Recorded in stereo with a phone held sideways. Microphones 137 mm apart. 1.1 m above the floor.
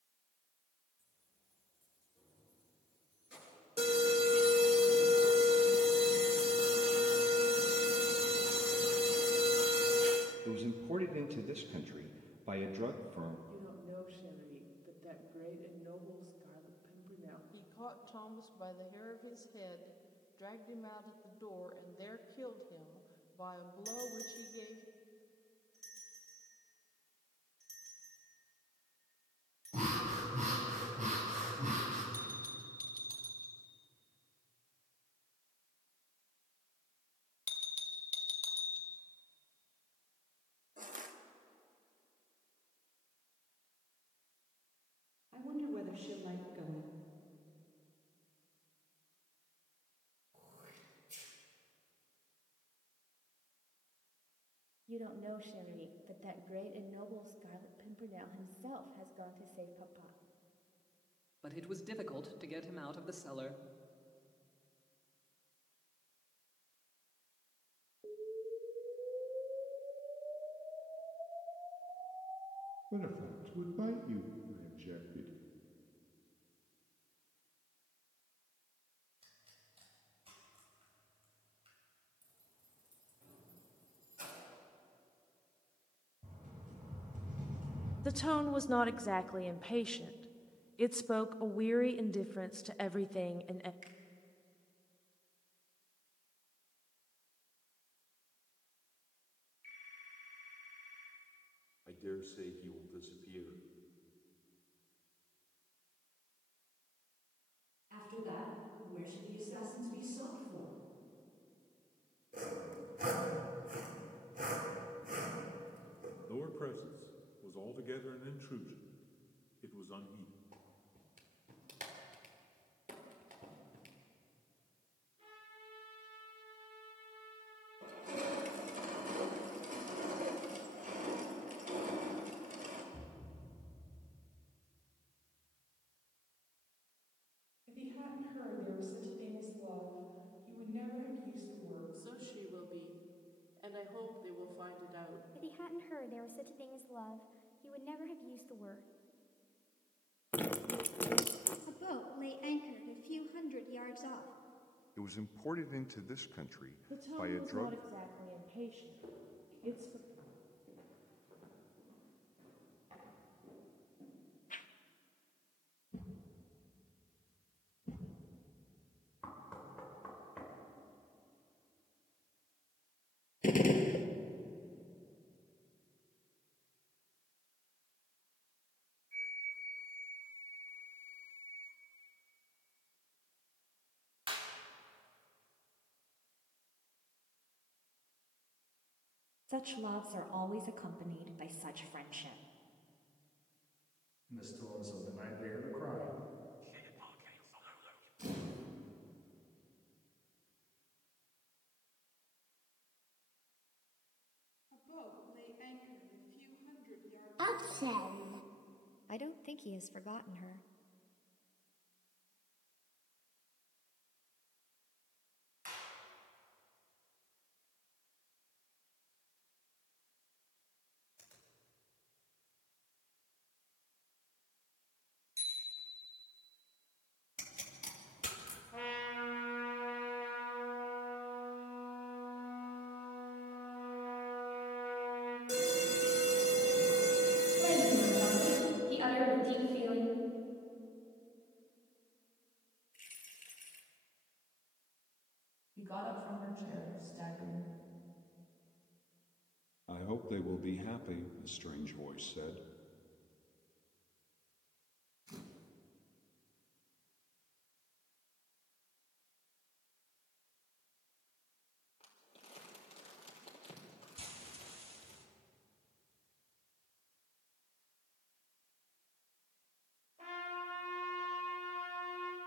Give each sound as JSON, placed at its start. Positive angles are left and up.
{"t": 1.0, "sound": "keys jangling", "side_deg": 0, "distance_m": 9.5}
{"t": 3.8, "sound": "an alarm", "side_deg": -45, "distance_m": 1.7}
{"t": 10.4, "sound": "a man speaking", "side_deg": -55, "distance_m": 1.1}
{"t": 13.5, "sound": "a woman speaking", "side_deg": -70, "distance_m": 2.0}
{"t": 17.5, "sound": "a woman speaking", "side_deg": 25, "distance_m": 1.3}
{"t": 23.9, "sound": "a doorbell", "side_deg": 5, "distance_m": 7.0}
{"t": 29.7, "sound": "breathing", "side_deg": -65, "distance_m": 5.5}
{"t": 32.1, "sound": "a bell", "side_deg": 85, "distance_m": 4.0}
{"t": 37.5, "sound": "a bell", "side_deg": 65, "distance_m": 1.7}
{"t": 40.8, "sound": "crushing", "side_deg": -70, "distance_m": 1.6}
{"t": 45.3, "sound": "a woman speaking", "side_deg": -55, "distance_m": 2.5}
{"t": 50.3, "sound": "throat clearing", "side_deg": -65, "distance_m": 4.5}
{"t": 54.9, "sound": "a woman speaking", "side_deg": -65, "distance_m": 1.5}
{"t": 61.4, "sound": "a man speaking", "side_deg": 0, "distance_m": 1.6}
{"t": 68.0, "sound": "an explosion", "side_deg": -35, "distance_m": 2.0}
{"t": 72.9, "sound": "a man speaking", "side_deg": -65, "distance_m": 1.5}
{"t": 79.2, "sound": "a pop", "side_deg": -45, "distance_m": 5.5}
{"t": 82.2, "sound": "keys jangling", "side_deg": -80, "distance_m": 4.5}
{"t": 86.2, "sound": "a rattle", "side_deg": -75, "distance_m": 7.0}
{"t": 88.0, "sound": "a woman speaking", "side_deg": 5, "distance_m": 0.7}
{"t": 93.8, "sound": "a finger snap", "side_deg": -70, "distance_m": 2.5}
{"t": 99.6, "sound": "a phone ringing", "side_deg": -60, "distance_m": 6.5}
{"t": 101.9, "sound": "a man speaking", "side_deg": 10, "distance_m": 1.6}
{"t": 107.9, "sound": "a woman speaking", "side_deg": -85, "distance_m": 9.0}
{"t": 112.3, "sound": "sawing", "side_deg": -80, "distance_m": 4.0}
{"t": 116.3, "sound": "a man speaking", "side_deg": 20, "distance_m": 1.3}
{"t": 120.5, "sound": "a clap", "side_deg": -75, "distance_m": 3.0}
{"t": 125.2, "sound": "a trumpet", "side_deg": -45, "distance_m": 8.0}
{"t": 127.8, "sound": "crushing", "side_deg": -70, "distance_m": 3.0}
{"t": 132.9, "sound": "a thud", "side_deg": 65, "distance_m": 2.0}
{"t": 137.7, "sound": "a woman speaking", "side_deg": -65, "distance_m": 7.0}
{"t": 141.9, "sound": "a woman speaking", "side_deg": -35, "distance_m": 2.5}
{"t": 145.3, "sound": "a woman speaking", "side_deg": 10, "distance_m": 1.2}
{"t": 150.3, "sound": "dripping", "side_deg": 15, "distance_m": 0.6}
{"t": 151.7, "sound": "a woman speaking", "side_deg": 80, "distance_m": 1.9}
{"t": 155.0, "sound": "a man speaking", "side_deg": 20, "distance_m": 0.6}
{"t": 156.9, "sound": "a woman speaking", "side_deg": -55, "distance_m": 1.2}
{"t": 159.0, "sound": "footsteps", "side_deg": -70, "distance_m": 7.0}
{"t": 164.5, "sound": "a whoosh", "side_deg": 75, "distance_m": 0.7}
{"t": 165.9, "sound": "a thud", "side_deg": 65, "distance_m": 4.0}
{"t": 169.2, "sound": "knocking", "side_deg": 5, "distance_m": 4.5}
{"t": 173.4, "sound": "a gunshot", "side_deg": 75, "distance_m": 1.3}
{"t": 179.1, "sound": "a flute", "side_deg": -65, "distance_m": 4.0}
{"t": 184.3, "sound": "a clap", "side_deg": -40, "distance_m": 3.0}
{"t": 189.5, "sound": "a woman speaking", "side_deg": -80, "distance_m": 1.5}
{"t": 194.3, "sound": "a man speaking", "side_deg": -5, "distance_m": 7.0}
{"t": 196.6, "sound": "whispering", "side_deg": -20, "distance_m": 1.4}
{"t": 198.2, "sound": "a camera shutter", "side_deg": -65, "distance_m": 6.0}
{"t": 204.7, "sound": "a woman speaking", "side_deg": 80, "distance_m": 4.0}
{"t": 207.4, "sound": "a child speaking", "side_deg": -30, "distance_m": 1.2}
{"t": 209.1, "sound": "a woman speaking", "side_deg": 60, "distance_m": 0.6}
{"t": 215.7, "sound": "a clap", "side_deg": -80, "distance_m": 7.5}
{"t": 221.2, "sound": "a finger snap", "side_deg": 10, "distance_m": 7.0}
{"t": 225.4, "sound": "a bicycle bell", "side_deg": -25, "distance_m": 7.5}
{"t": 227.4, "sound": "a pop", "side_deg": 75, "distance_m": 3.0}
{"t": 228.7, "sound": "a trumpet", "side_deg": 10, "distance_m": 4.5}
{"t": 235.5, "sound": "an alarm", "side_deg": -60, "distance_m": 5.0}
{"t": 237.6, "sound": "a woman speaking", "side_deg": -50, "distance_m": 9.5}
{"t": 242.9, "sound": "keys jangling", "side_deg": 85, "distance_m": 3.0}
{"t": 245.8, "sound": "a woman speaking", "side_deg": -20, "distance_m": 8.0}
{"t": 249.9, "sound": "a man speaking", "side_deg": 65, "distance_m": 1.2}
{"t": 255.3, "sound": "a camera shutter", "side_deg": -30, "distance_m": 1.9}
{"t": 262.0, "sound": "crumpling", "side_deg": 45, "distance_m": 4.0}
{"t": 264.2, "sound": "frying", "side_deg": -45, "distance_m": 2.0}
{"t": 270.2, "sound": "a trumpet", "side_deg": -55, "distance_m": 6.5}